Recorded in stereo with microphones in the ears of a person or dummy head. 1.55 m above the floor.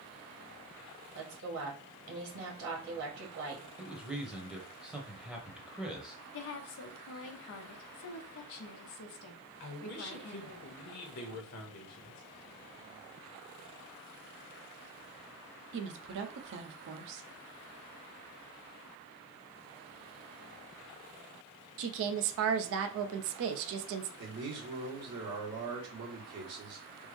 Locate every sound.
1.1 s a woman speaking: 75° right (ahead or behind), 1.6 m
3.8 s a man speaking: 5° right (ahead or behind), 0.8 m
6.3 s a woman speaking: 70° left (ahead or behind), 0.8 m
9.6 s a man speaking: 50° left (ahead or behind), 0.9 m
15.7 s a woman speaking: 65° right (ahead or behind), 0.7 m
21.8 s a woman speaking: 70° right (ahead or behind), 0.6 m
24.2 s a man speaking: 75° right (ahead or behind), 1.8 m